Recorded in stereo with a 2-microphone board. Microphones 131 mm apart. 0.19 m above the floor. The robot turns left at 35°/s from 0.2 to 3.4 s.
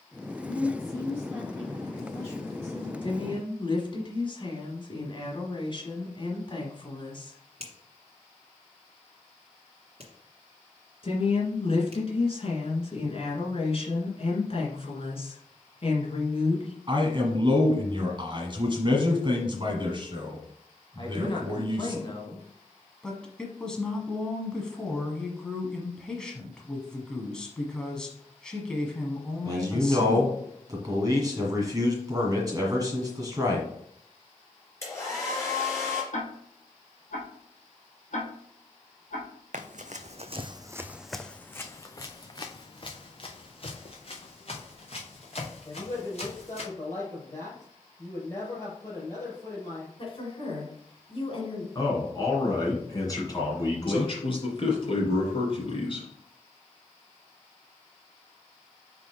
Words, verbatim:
Dan lifted his hands in adoration and thankfulness. Simeon lifted his hands in adoration and thankfulness, and renewed. I am low in your eyes, which measure things by their show. I do not complain, though. But it was not long before he grew impatient with the goose, because she gave him only. As you know, the police have refused permits ever since the strike. If you had been mixed up with the like of that, you would never have put another foot in my... But for her, you and her... Oh, all right, answered Tom weakly. Such was the fifth labor of Hercules.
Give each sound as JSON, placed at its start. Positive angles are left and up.
{"t": 0.5, "sound": "a woman speaking", "azimuth_deg": -140, "distance_m": 3.5}
{"t": 3.0, "sound": "a woman speaking", "side_deg": 40, "distance_m": 1.7}
{"t": 7.6, "sound": "a finger snap", "side_deg": -50, "distance_m": 1.9}
{"t": 11.0, "sound": "a woman speaking", "side_deg": 50, "distance_m": 1.9}
{"t": 16.9, "sound": "a man speaking", "side_deg": -40, "distance_m": 1.3}
{"t": 21.0, "sound": "a man speaking", "side_deg": 35, "distance_m": 1.6}
{"t": 23.0, "sound": "a woman speaking", "side_deg": 5, "distance_m": 1.3}
{"t": 29.4, "sound": "a man speaking", "side_deg": -30, "distance_m": 1.7}
{"t": 34.8, "sound": "a hair dryer", "side_deg": 20, "distance_m": 2.5}
{"t": 36.1, "sound": "ticking", "side_deg": 65, "distance_m": 3.0}
{"t": 39.5, "sound": "running footsteps", "side_deg": -80, "distance_m": 0.8}
{"t": 45.6, "sound": "a man speaking", "side_deg": 25, "distance_m": 3.5}
{"t": 50.0, "sound": "a woman speaking", "side_deg": 45, "distance_m": 2.0}
{"t": 51.8, "sound": "a man speaking", "side_deg": 30, "distance_m": 2.5}
{"t": 53.9, "sound": "a man speaking", "side_deg": 40, "distance_m": 3.0}